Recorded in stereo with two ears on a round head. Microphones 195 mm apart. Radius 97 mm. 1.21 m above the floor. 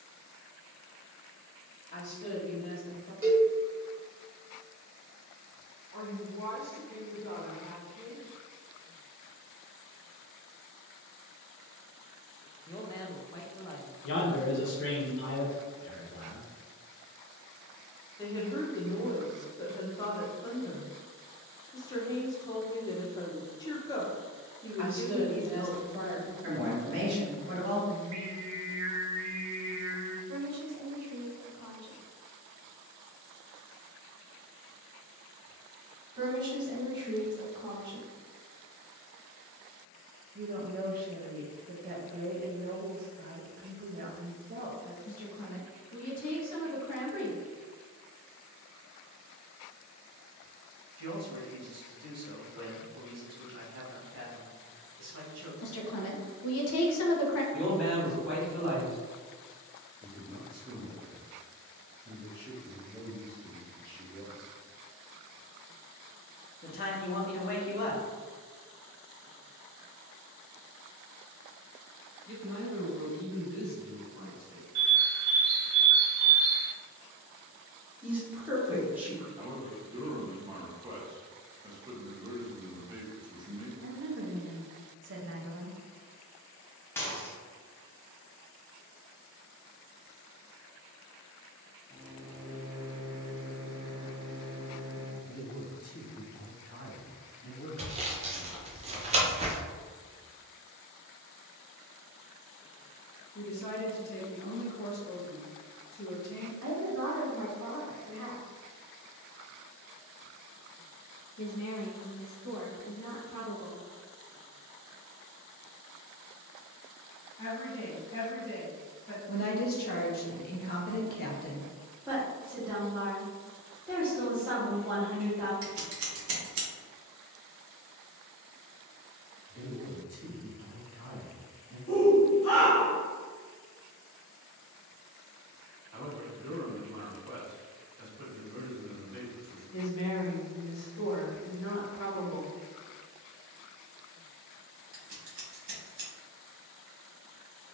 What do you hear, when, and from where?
1.9 s a woman speaking: 35° left (ahead or behind), 0.8 m
3.2 s a cowbell: 10° right (ahead or behind), 1.2 m
5.9 s a woman speaking: 70° right (ahead or behind), 1.1 m
12.7 s a man speaking: 15° left (ahead or behind), 0.5 m
14.0 s a man speaking: 55° left (ahead or behind), 0.5 m
18.2 s a woman speaking: 15° left (ahead or behind), 0.7 m
24.8 s a woman speaking: 10° right (ahead or behind), 1.2 m
26.4 s a woman speaking: 70° right (ahead or behind), 1.6 m
27.9 s singing: 75° right (ahead or behind), 0.5 m
30.3 s a woman speaking: 85° right, 0.8 m
36.1 s a woman speaking: 20° right (ahead or behind), 1.0 m
40.4 s a woman speaking: 40° right (ahead or behind), 0.5 m
45.0 s a woman speaking: 85° left, 1.7 m
51.0 s a man speaking: 80° right, 1.3 m
55.6 s a woman speaking: 75° left (ahead or behind), 0.7 m
57.5 s a man speaking: 10° right (ahead or behind), 1.4 m
60.0 s a man speaking: 15° right (ahead or behind), 0.6 m
66.6 s a man speaking: 45° left (ahead or behind), 0.8 m
72.3 s a man speaking: 65° left (ahead or behind), 1.5 m
74.8 s a bird: 70° right (ahead or behind), 0.5 m
78.0 s a woman speaking: 10° right (ahead or behind), 0.9 m
79.4 s a man speaking: 20° right (ahead or behind), 0.7 m
83.8 s a woman speaking: 60° right (ahead or behind), 0.6 m
87.0 s dishes clattering: 10° left (ahead or behind), 0.7 m
91.9 s a microwave: 20° left (ahead or behind), 0.9 m
95.2 s a man speaking: 90° left, 1.6 m
97.8 s sawing: 30° right (ahead or behind), 0.6 m
103.3 s a woman speaking: 50° left (ahead or behind), 0.8 m
106.6 s a woman speaking: 80° right, 1.3 m
111.4 s a woman speaking: 65° left (ahead or behind), 1.0 m
117.4 s a woman speaking: 20° left (ahead or behind), 1.7 m
119.3 s a woman speaking: 45° left (ahead or behind), 0.7 m
122.0 s a woman speaking: 5° right (ahead or behind), 0.9 m
125.6 s scissors: 70° right (ahead or behind), 0.8 m
129.5 s a man speaking: 20° right (ahead or behind), 1.6 m
131.9 s a shout: 30° left (ahead or behind), 1.7 m
135.9 s a man speaking: 45° right (ahead or behind), 1.3 m
139.7 s a woman speaking: 65° left (ahead or behind), 1.1 m
144.9 s scissors: 70° right (ahead or behind), 1.3 m